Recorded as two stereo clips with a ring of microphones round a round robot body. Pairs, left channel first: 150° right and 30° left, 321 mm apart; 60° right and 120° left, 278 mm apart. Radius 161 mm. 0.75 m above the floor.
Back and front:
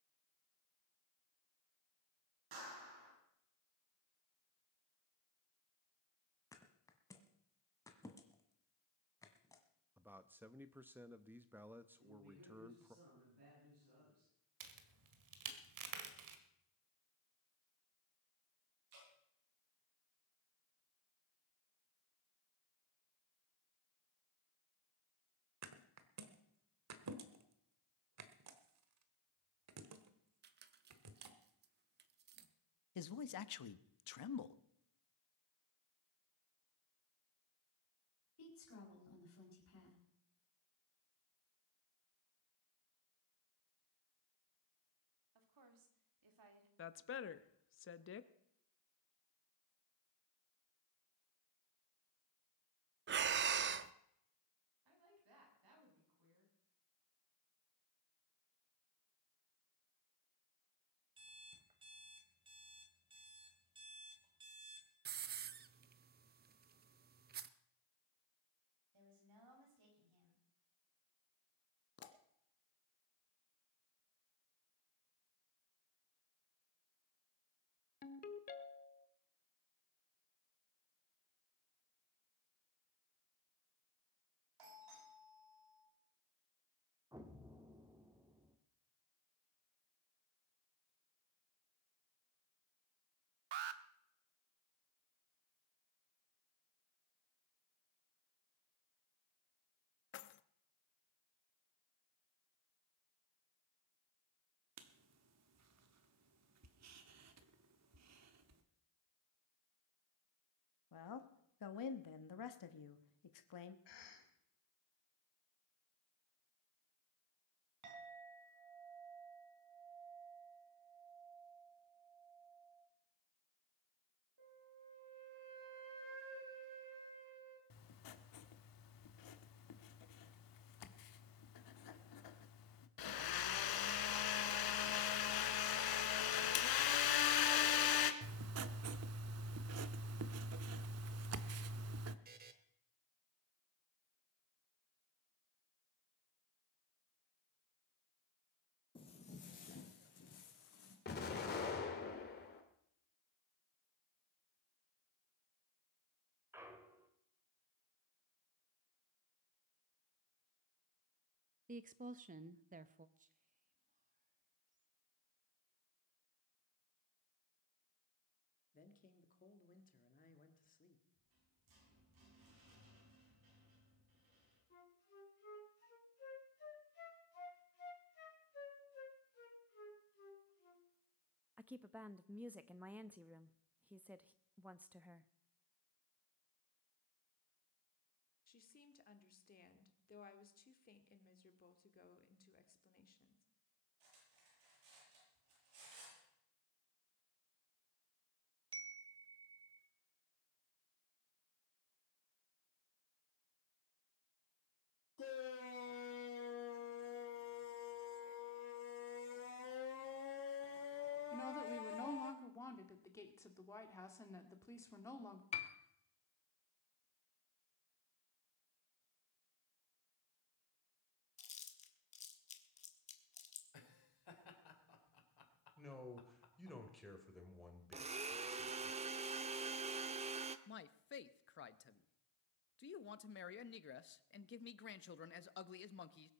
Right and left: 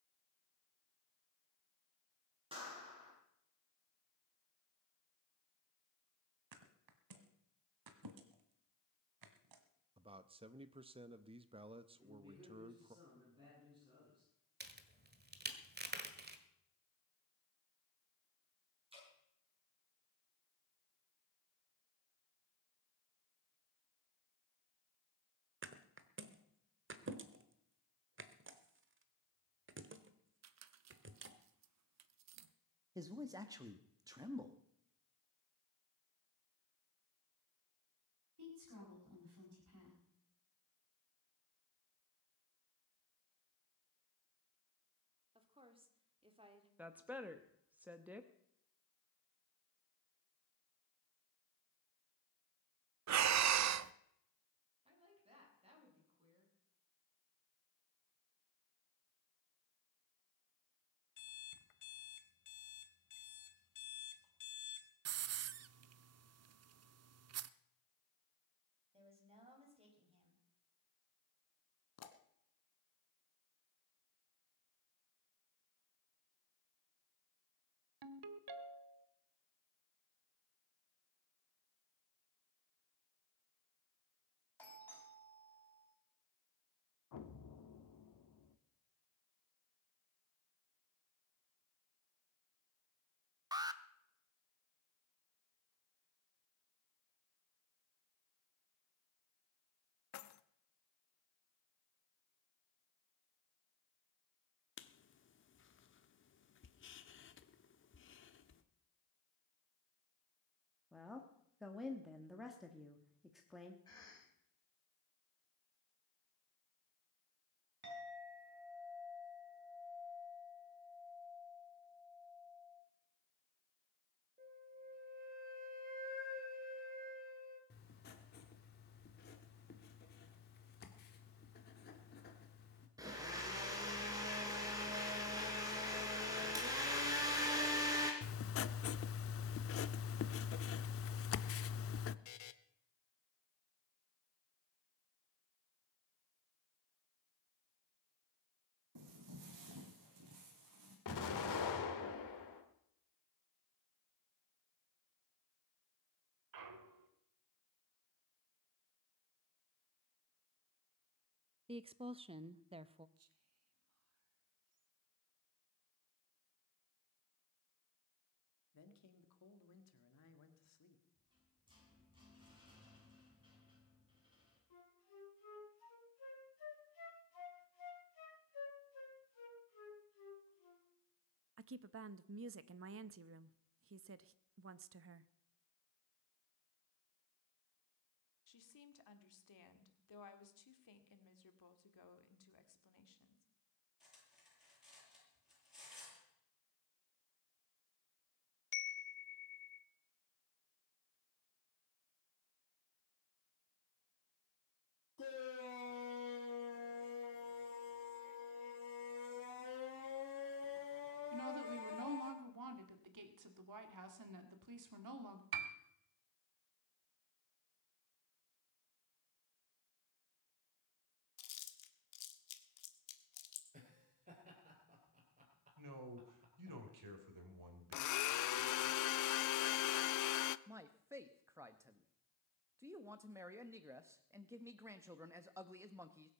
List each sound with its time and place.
2.5 s a clap: 50° left, 9.5 m
6.5 s a thud: 130° left, 1.6 m
10.0 s a man speaking: 105° left, 0.6 m
11.9 s a man speaking: 45° left, 9 m
14.6 s a crack: 65° left, 1.8 m
18.9 s dripping: 50° left, 9.5 m
25.6 s a thud: 70° left, 1.3 m
30.4 s a squeak: 90° left, 0.8 m
33.0 s a man speaking: 165° right, 0.8 m
38.4 s a woman speaking: 165° left, 4.5 m
45.4 s a woman speaking: 50° left, 2.5 m
46.8 s a woman speaking: 160° right, 0.8 m
53.1 s breathing: 90° left, 0.6 m
54.9 s a woman speaking: 50° left, 6.5 m
61.2 s an alarm clock: 45° right, 1.7 m
65.0 s a hiss: 90° left, 0.6 m
68.9 s a woman speaking: 50° left, 6 m
72.0 s a pop: 95° right, 1.2 m
78.0 s a ringtone: 145° left, 0.9 m
84.6 s a doorbell: 25° left, 7 m
87.1 s an explosion: 50° right, 1.4 m
93.5 s an alarm: 45° left, 1.0 m
100.1 s keys jangling: 95° right, 0.6 m
104.8 s writing: 15° right, 1.3 m
110.9 s a woman speaking: 150° right, 1.1 m
113.8 s a cough: 140° right, 4.5 m
117.8 s a clink: 70° left, 5.5 m
124.4 s a flute: 60° left, 3.5 m
127.7 s writing: 120° right, 1.2 m
133.0 s a blender: 160° right, 1.5 m
138.2 s writing: 15° right, 0.7 m
142.2 s a buzzer: 35° right, 0.9 m
148.9 s footsteps: 135° left, 2.5 m; by 150.9 s 165° left, 3 m
151.1 s an explosion: 90° right, 2.5 m
156.5 s a clunk: 115° left, 1.4 m
161.7 s a woman speaking: 70° left, 0.5 m
163.2 s whispering: 95° left, 1.0 m
168.7 s a man speaking: 85° right, 1.8 m
171.1 s a rattle: 45° left, 7.5 m
174.7 s a flute: 90° right, 4 m
181.6 s a woman speaking: 115° left, 0.6 m
188.5 s a woman speaking: 85° right, 1.6 m
194.0 s cutlery clinking: 30° left, 8.5 m
198.7 s a chime: 45° right, 0.7 m
205.2 s a shout: 105° right, 1.3 m
211.3 s a woman speaking: 130° left, 1.9 m
215.5 s a piano: 140° left, 1.1 m
221.4 s chewing: 80° right, 1.5 m
223.7 s laughter: 170° right, 3 m
225.8 s a man speaking: 120° left, 3 m
227.9 s a blender: 40° right, 0.6 m
230.7 s a man speaking: 165° right, 0.7 m